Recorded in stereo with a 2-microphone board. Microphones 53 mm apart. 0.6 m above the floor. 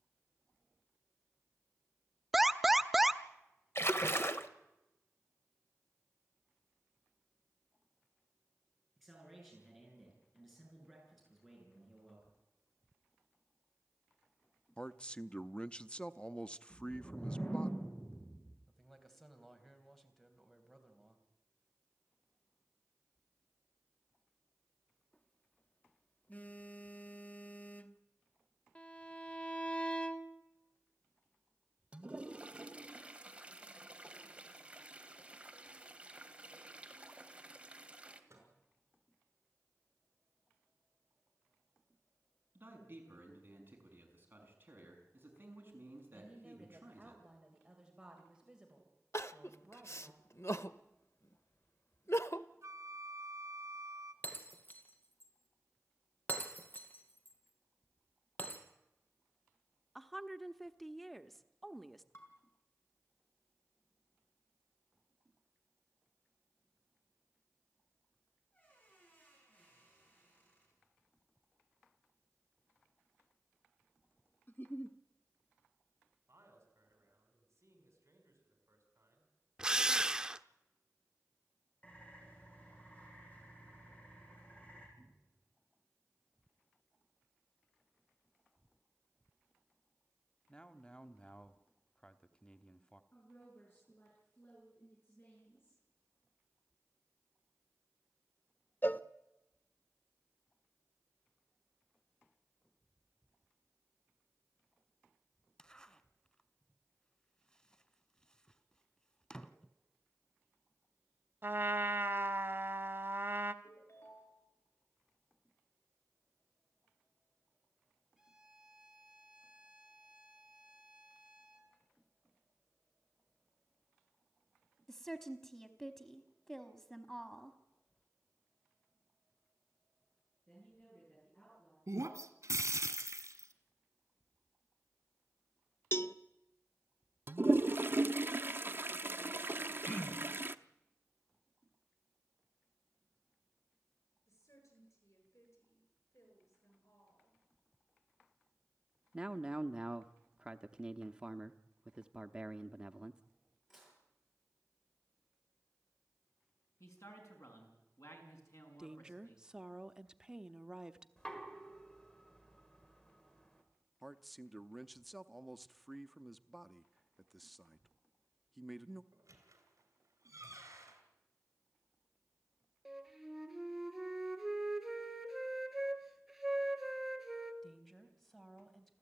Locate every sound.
2.3 s an alarm: 5° right (ahead or behind), 0.7 m
3.8 s a splash: 50° left (ahead or behind), 1.2 m
9.0 s a man speaking: centre (ahead or behind), 7.5 m
14.8 s a man speaking: 20° left (ahead or behind), 0.6 m
16.7 s a whoosh: 35° left (ahead or behind), 4.5 m
18.7 s a man speaking: 5° left (ahead or behind), 3 m
25.1 s a phone buzzing: 25° left (ahead or behind), 0.8 m
28.8 s a violin: 25° left (ahead or behind), 1.3 m
31.9 s a toilet flushing: 20° right (ahead or behind), 1.7 m
38.3 s a microwave: 55° right (ahead or behind), 6 m
42.5 s a man speaking: 40° right (ahead or behind), 6 m
46.1 s a woman speaking: 15° right (ahead or behind), 3.5 m
49.1 s crying: 60° left (ahead or behind), 0.7 m
52.6 s a flute: 70° right (ahead or behind), 2.5 m
54.2 s breaking glass: 35° left (ahead or behind), 2.5 m
60.0 s a woman speaking: centre (ahead or behind), 0.8 m
62.1 s dishes clattering: 60° left (ahead or behind), 4.5 m
68.5 s a squeak: 35° left (ahead or behind), 8.5 m
74.5 s a giggle: 35° left (ahead or behind), 0.8 m
76.3 s a man speaking: 55° right (ahead or behind), 6 m
79.6 s a drill: 15° right (ahead or behind), 0.5 m
81.8 s a bird: 30° left (ahead or behind), 7 m
85.0 s a cupboard door: 45° right (ahead or behind), 5 m
90.5 s a man speaking: 20° left (ahead or behind), 1.2 m
93.1 s a woman speaking: 50° left (ahead or behind), 7.5 m
98.8 s a cowbell: 40° left (ahead or behind), 0.6 m
105.6 s a zipper: 15° left (ahead or behind), 1.0 m
111.4 s a trumpet: 45° right (ahead or behind), 0.9 m
113.6 s a ringtone: 80° left, 5.5 m
118.2 s a violin: 10° right (ahead or behind), 6.5 m
124.9 s a woman speaking: 15° left (ahead or behind), 1.3 m
130.5 s a woman speaking: 25° left (ahead or behind), 10 m
131.9 s breaking glass: 70° right (ahead or behind), 1.5 m
135.9 s a cowbell: 50° left (ahead or behind), 0.7 m
137.3 s a toilet flushing: 45° right (ahead or behind), 0.7 m
139.8 s throat clearing: 25° left (ahead or behind), 2 m
144.3 s a woman speaking: 85° left, 8.5 m
149.1 s a man speaking: 20° right (ahead or behind), 0.7 m
153.7 s dishes clattering: 5° right (ahead or behind), 9.5 m
156.8 s a man speaking: 70° left (ahead or behind), 5.5 m
158.8 s a woman speaking: 15° right (ahead or behind), 0.8 m
161.2 s knocking: 15° left (ahead or behind), 2.5 m
164.0 s a man speaking: centre (ahead or behind), 0.6 m
169.1 s a squeak: 70° right (ahead or behind), 3 m
172.8 s a flute: 5° right (ahead or behind), 1.9 m
177.6 s a woman speaking: 5° left (ahead or behind), 3.5 m